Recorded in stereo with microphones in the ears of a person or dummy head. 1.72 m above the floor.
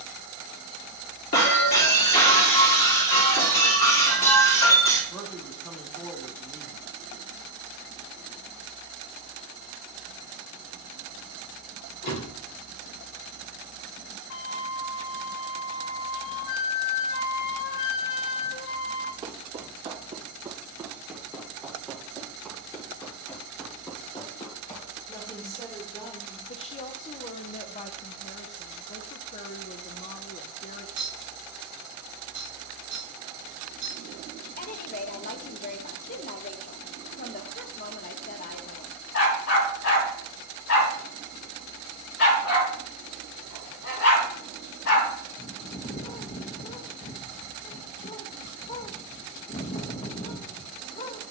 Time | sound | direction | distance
1.3 | breaking glass | 35° left (ahead or behind) | 1.5 m
5.1 | a man speaking | 10° left (ahead or behind) | 2.5 m
12.0 | a door slam | 55° left (ahead or behind) | 4 m
14.3 | a flute | 60° left (ahead or behind) | 0.7 m
19.2 | footsteps | 25° right (ahead or behind) | 3.5 m
25.1 | a woman speaking | 20° left (ahead or behind) | 3.5 m
26.5 | a woman speaking | 30° left (ahead or behind) | 0.5 m
31.0 | a clink | 5° right (ahead or behind) | 2.5 m
34.6 | a woman speaking | 45° left (ahead or behind) | 1.1 m
39.1 | a dog barking | 75° left (ahead or behind) | 4.5 m
45.4 | a bird | 30° left (ahead or behind) | 0.8 m